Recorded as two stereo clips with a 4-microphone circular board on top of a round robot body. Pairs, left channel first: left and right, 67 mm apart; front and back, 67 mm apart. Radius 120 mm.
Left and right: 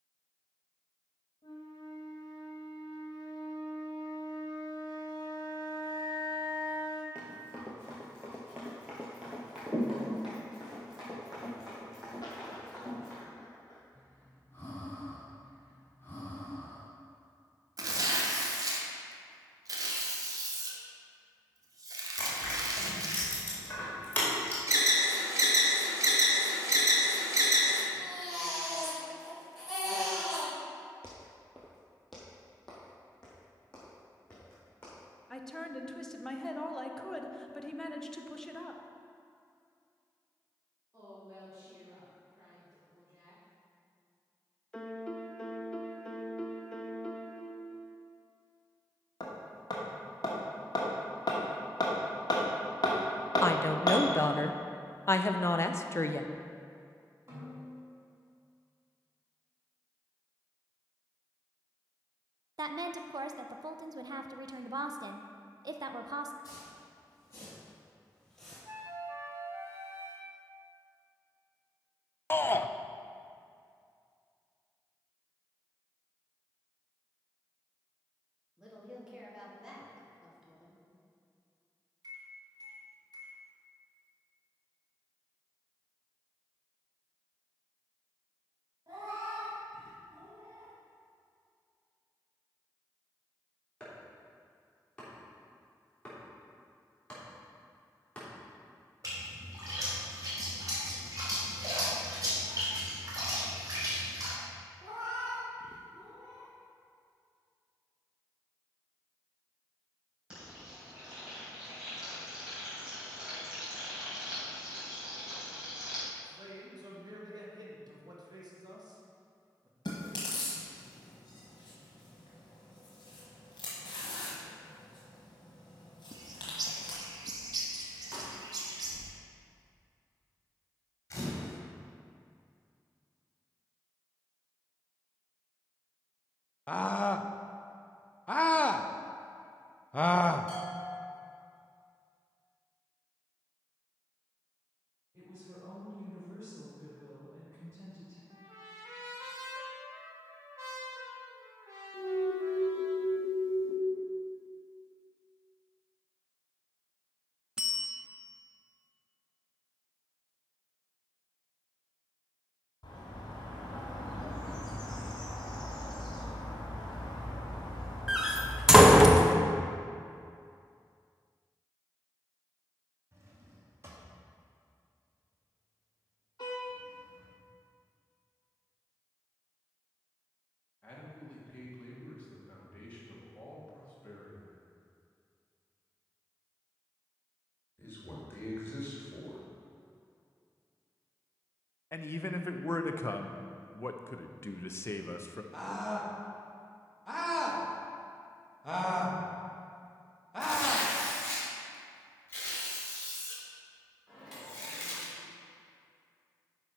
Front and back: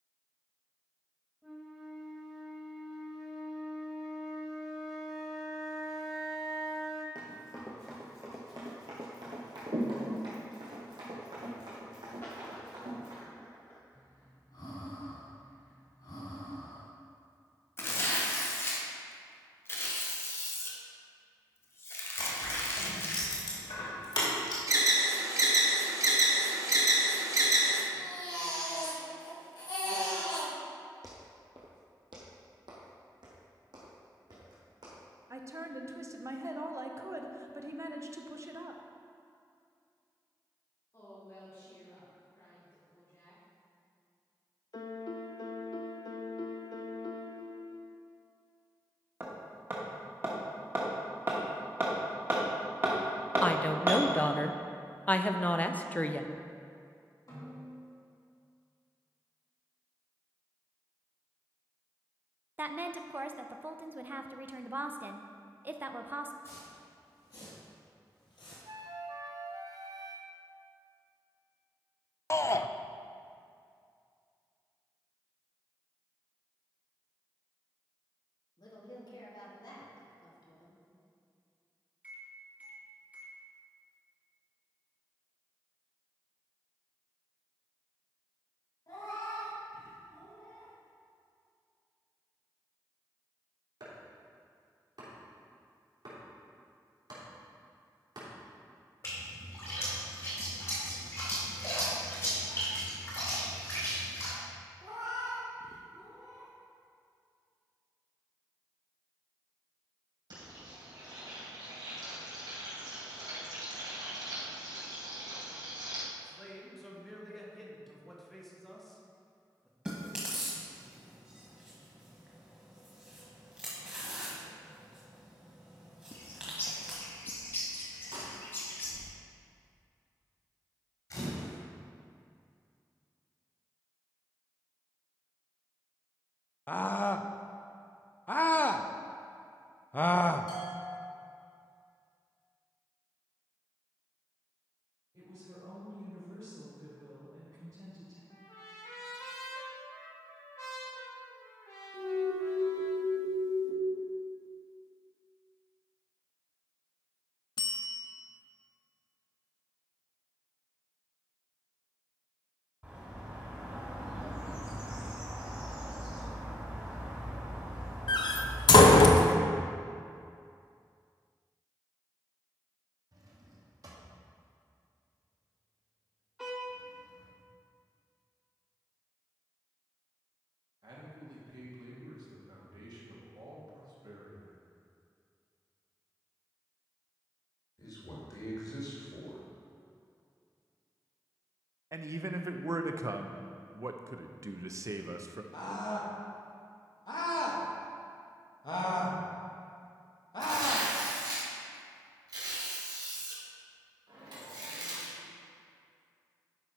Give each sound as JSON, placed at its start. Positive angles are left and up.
{"t": 1.4, "sound": "a flute", "azimuth_deg": 95, "distance_m": 1.5}
{"t": 7.2, "sound": "running footsteps", "azimuth_deg": -15, "distance_m": 1.1}
{"t": 12.2, "sound": "a dropped coin", "azimuth_deg": 55, "distance_m": 0.6}
{"t": 13.9, "sound": "breathing", "azimuth_deg": 30, "distance_m": 3.0}
{"t": 17.8, "sound": "tearing paper", "azimuth_deg": -55, "distance_m": 1.1}
{"t": 22.2, "sound": "crushing", "azimuth_deg": 20, "distance_m": 2.0}
{"t": 24.7, "sound": "an alarm", "azimuth_deg": -135, "distance_m": 1.3}
{"t": 27.9, "sound": "a baby crying", "azimuth_deg": -5, "distance_m": 3.0}
{"t": 31.0, "sound": "footsteps", "azimuth_deg": -145, "distance_m": 1.1}
{"t": 35.3, "sound": "a woman speaking", "azimuth_deg": 170, "distance_m": 1.0}
{"t": 40.9, "sound": "a woman speaking", "azimuth_deg": -35, "distance_m": 3.5}
{"t": 44.7, "sound": "a piano", "azimuth_deg": 10, "distance_m": 0.6}
{"t": 49.2, "sound": "hammering", "azimuth_deg": 120, "distance_m": 1.1}
{"t": 53.4, "sound": "a woman speaking", "azimuth_deg": 60, "distance_m": 0.7}
{"t": 57.3, "sound": "a snare drum", "azimuth_deg": -35, "distance_m": 3.5}
{"t": 62.6, "sound": "a woman speaking", "azimuth_deg": -115, "distance_m": 0.5}
{"t": 66.4, "sound": "footsteps", "azimuth_deg": 50, "distance_m": 2.0}
{"t": 68.7, "sound": "a flute", "azimuth_deg": -145, "distance_m": 0.7}
{"t": 72.3, "sound": "a shout", "azimuth_deg": 40, "distance_m": 0.5}
{"t": 78.6, "sound": "a woman speaking", "azimuth_deg": -10, "distance_m": 2.5}
{"t": 82.0, "sound": "a microwave", "azimuth_deg": -110, "distance_m": 1.6}
{"t": 88.9, "sound": "a cat meowing", "azimuth_deg": -45, "distance_m": 1.9}
{"t": 93.8, "sound": "chopping", "azimuth_deg": 165, "distance_m": 3.0}
{"t": 99.0, "sound": "a splash", "azimuth_deg": -50, "distance_m": 3.0}
{"t": 104.8, "sound": "a cat meowing", "azimuth_deg": -140, "distance_m": 1.0}
{"t": 110.3, "sound": "frying", "azimuth_deg": -170, "distance_m": 3.5}
{"t": 116.2, "sound": "a man speaking", "azimuth_deg": -90, "distance_m": 2.0}
{"t": 119.8, "sound": "chewing", "azimuth_deg": 105, "distance_m": 1.1}
{"t": 126.1, "sound": "a bird", "azimuth_deg": -60, "distance_m": 0.5}
{"t": 128.1, "sound": "a pop", "azimuth_deg": -160, "distance_m": 1.6}
{"t": 131.1, "sound": "a camera shutter", "azimuth_deg": 40, "distance_m": 2.0}
{"t": 136.7, "sound": "a scream", "azimuth_deg": 40, "distance_m": 0.5}
{"t": 140.5, "sound": "a bell", "azimuth_deg": 15, "distance_m": 1.5}
{"t": 145.1, "sound": "a woman speaking", "azimuth_deg": -140, "distance_m": 3.5}
{"t": 148.3, "sound": "a trumpet", "azimuth_deg": -45, "distance_m": 0.6}
{"t": 151.9, "sound": "an alarm", "azimuth_deg": 15, "distance_m": 1.7}
{"t": 157.6, "sound": "a bell", "azimuth_deg": -10, "distance_m": 0.5}
{"t": 162.8, "sound": "a bird", "azimuth_deg": 110, "distance_m": 1.4}
{"t": 168.1, "sound": "a door slam", "azimuth_deg": -10, "distance_m": 0.5}
{"t": 173.1, "sound": "a drawer", "azimuth_deg": -145, "distance_m": 1.3}
{"t": 176.4, "sound": "a violin", "azimuth_deg": 100, "distance_m": 0.5}
{"t": 180.8, "sound": "a man speaking", "azimuth_deg": 160, "distance_m": 1.5}
{"t": 187.8, "sound": "a man speaking", "azimuth_deg": 30, "distance_m": 2.5}
{"t": 191.9, "sound": "a man speaking", "azimuth_deg": 140, "distance_m": 0.6}
{"t": 195.5, "sound": "a scream", "azimuth_deg": 0, "distance_m": 1.6}
{"t": 200.4, "sound": "tearing paper", "azimuth_deg": 150, "distance_m": 3.0}
{"t": 204.1, "sound": "a microwave", "azimuth_deg": -175, "distance_m": 3.0}